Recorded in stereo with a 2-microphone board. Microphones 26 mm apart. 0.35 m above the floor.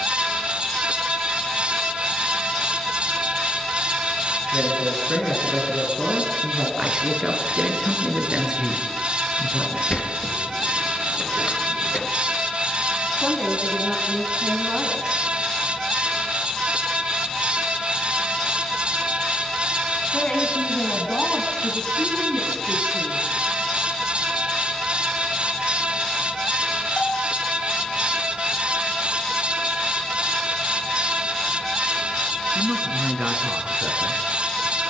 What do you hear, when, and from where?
4.5 s a man speaking: centre (ahead or behind), 6 m; by 6.7 s 15° left (ahead or behind), 4 m
6.8 s a man speaking: 25° right (ahead or behind), 5 m
9.9 s a sliding door: 30° left (ahead or behind), 2.5 m
13.2 s a woman speaking: 35° right (ahead or behind), 4 m
20.1 s a woman speaking: 35° left (ahead or behind), 4 m
27.0 s a bell: 40° left (ahead or behind), 2.5 m
32.5 s a man speaking: 40° right (ahead or behind), 4 m